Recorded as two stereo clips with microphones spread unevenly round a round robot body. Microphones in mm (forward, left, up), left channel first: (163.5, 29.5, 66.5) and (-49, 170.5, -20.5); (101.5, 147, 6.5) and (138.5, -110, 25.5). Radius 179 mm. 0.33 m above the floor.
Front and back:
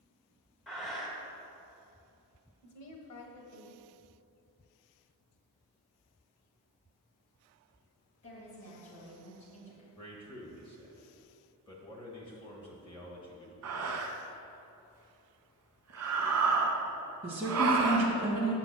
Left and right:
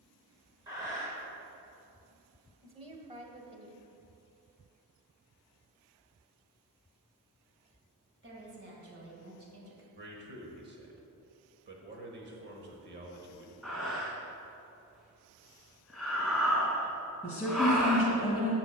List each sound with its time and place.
0.7 s breathing: 155° right, 1.5 m
2.6 s a woman speaking: 15° right, 1.8 m
8.2 s a woman speaking: 85° right, 2 m
10.0 s a man speaking: 120° right, 1.2 m
13.6 s breathing: 170° right, 0.5 m
17.2 s a woman speaking: 165° right, 1.4 m